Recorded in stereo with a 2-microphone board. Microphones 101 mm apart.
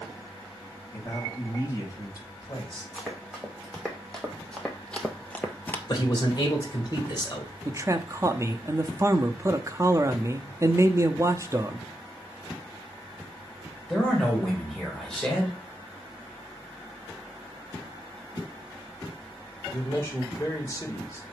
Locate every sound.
0.9 s a man speaking: 25° left (ahead or behind), 3 m; by 2.8 s 50° left (ahead or behind), 2.5 m
2.9 s running footsteps: 5° left (ahead or behind), 2.5 m; by 5.8 s 20° left (ahead or behind), 0.8 m
5.9 s a man speaking: 40° left (ahead or behind), 2 m
7.7 s a man speaking: 30° right (ahead or behind), 0.6 m
13.9 s a man speaking: 5° left (ahead or behind), 2.5 m
19.7 s a man speaking: 30° left (ahead or behind), 2 m